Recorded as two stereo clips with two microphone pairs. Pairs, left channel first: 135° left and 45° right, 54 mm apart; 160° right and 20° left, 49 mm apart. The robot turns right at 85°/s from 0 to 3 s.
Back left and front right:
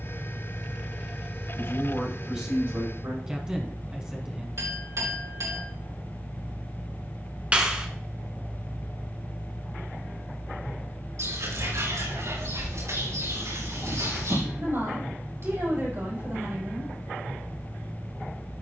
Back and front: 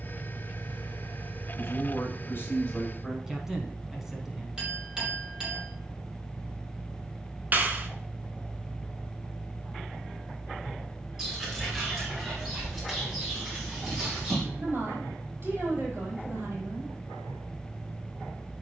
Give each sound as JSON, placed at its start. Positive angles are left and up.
{"t": 1.6, "sound": "a man speaking", "azimuth_deg": 170, "distance_m": 4.5}
{"t": 3.3, "sound": "a man speaking", "azimuth_deg": -35, "distance_m": 1.3}
{"t": 4.6, "sound": "a clink", "azimuth_deg": -55, "distance_m": 3.5}
{"t": 7.5, "sound": "a clap", "azimuth_deg": 5, "distance_m": 1.3}
{"t": 11.2, "sound": "footsteps", "azimuth_deg": -60, "distance_m": 4.5}
{"t": 14.6, "sound": "a woman speaking", "azimuth_deg": -15, "distance_m": 4.5}